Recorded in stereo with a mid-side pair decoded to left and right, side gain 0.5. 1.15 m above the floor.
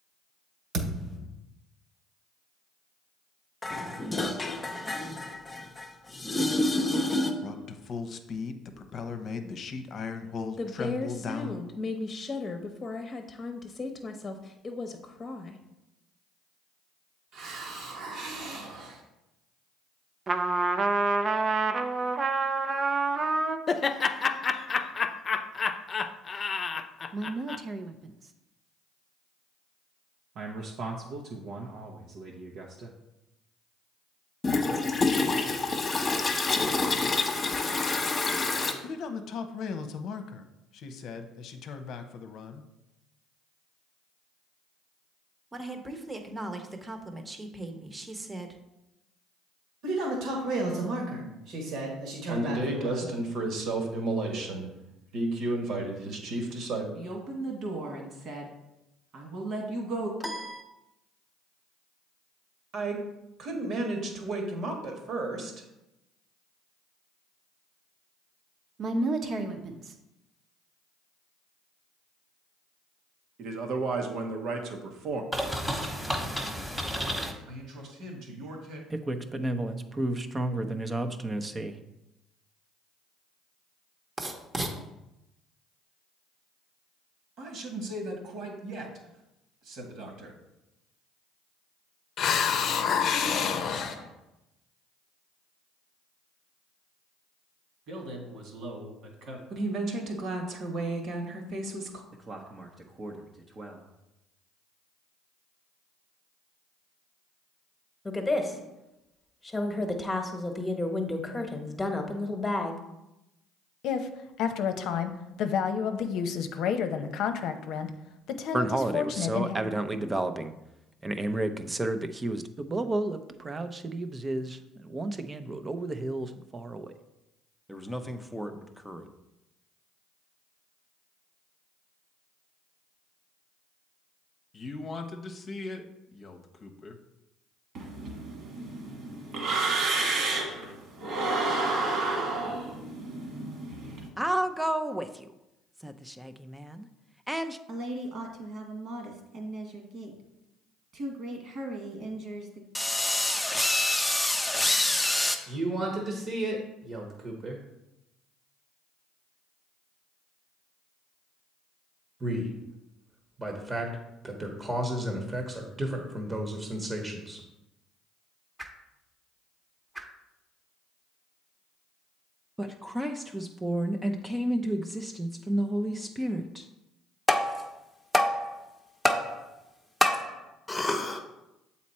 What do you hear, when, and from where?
0.7 s a thud: 60° right, 1.7 m
3.6 s dishes clattering: 15° left, 0.8 m
7.4 s a man speaking: 45° left, 0.8 m
10.6 s a woman speaking: 25° left, 0.9 m
17.3 s a hiss: 70° right, 1.5 m
20.3 s a trumpet: 35° right, 0.5 m
23.7 s laughter: 35° left, 0.6 m
27.1 s a woman speaking: 40° right, 0.6 m
30.4 s a man speaking: 65° right, 0.9 m
34.4 s a toilet flushing: 30° left, 1.0 m
38.8 s a man speaking: 65° left, 0.8 m
45.5 s a woman speaking: 20° right, 1.1 m
49.8 s a man speaking: 70° right, 1.8 m
52.3 s a man speaking: 65° right, 1.7 m
57.0 s a woman speaking: 60° right, 1.9 m
60.2 s a piano: 5° right, 0.8 m
62.7 s a woman speaking: 60° right, 1.6 m
68.8 s a woman speaking: 50° right, 1.1 m
73.4 s a man speaking: 70° right, 1.1 m
75.3 s a bird: 10° right, 1.3 m
77.5 s a man speaking: 70° right, 2 m
78.9 s a man speaking: 25° right, 0.7 m
84.2 s writing: 25° right, 1.1 m
87.4 s a man speaking: 65° right, 1.9 m
92.2 s a hiss: 55° left, 0.6 m
97.9 s a man speaking: 70° right, 2 m
99.5 s a woman speaking: 60° right, 1.6 m
102.1 s a man speaking: 35° right, 0.8 m
108.0 s a woman speaking: 15° left, 1.2 m
113.8 s a woman speaking: 70° left, 0.7 m
118.5 s a man speaking: 20° right, 0.6 m
122.6 s a man speaking: 30° right, 0.6 m
127.7 s a man speaking: 5° right, 0.8 m
134.5 s a man speaking: 40° left, 0.9 m
137.8 s breathing: 60° right, 1.8 m
144.2 s a woman speaking: 5° right, 0.5 m
147.7 s a woman speaking: 60° right, 1.9 m
152.8 s a drill: 5° left, 0.6 m
155.5 s a man speaking: 45° right, 1.3 m
162.2 s a man speaking: 20° right, 1.2 m
168.6 s a whoosh: 15° right, 1.0 m
172.6 s a woman speaking: 10° right, 0.6 m
177.3 s tapping: straight ahead, 1.1 m
180.7 s a cough: 15° left, 1.3 m